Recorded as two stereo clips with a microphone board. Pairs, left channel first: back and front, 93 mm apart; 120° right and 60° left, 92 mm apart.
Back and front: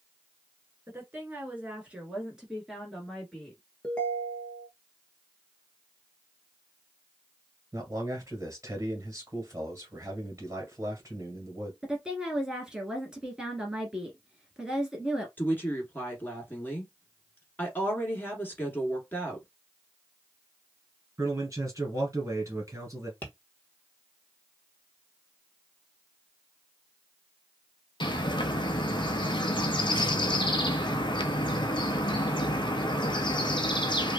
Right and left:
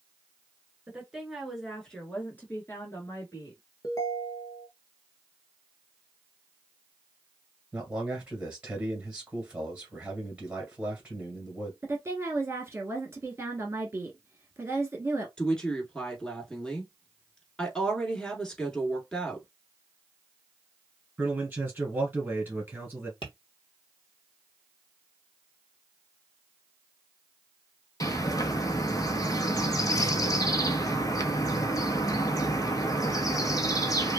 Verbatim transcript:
But the thing I was after wasn't to be found on my beat. Not long after this, Teddy and his schoolfellows were having a delightful afternoon in the wood. But the thing I was after wasn't to be found on my beat, for those that knew it. To which he replied laughingly, I already have a schedule worked out. Colonel Winchester walked away to a council that...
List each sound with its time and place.
0.9 s a woman speaking: 10° left, 1.4 m; by 3.6 s 95° right, 1.7 m
3.8 s a ringtone: 110° right, 0.7 m
7.7 s a man speaking: 10° right, 1.8 m
11.8 s a woman speaking: 75° left, 1.4 m
15.4 s a woman speaking: 175° left, 1.2 m
21.2 s a man speaking: 5° left, 2 m
23.2 s tapping: 110° right, 1.1 m
28.0 s a bird: 165° right, 0.6 m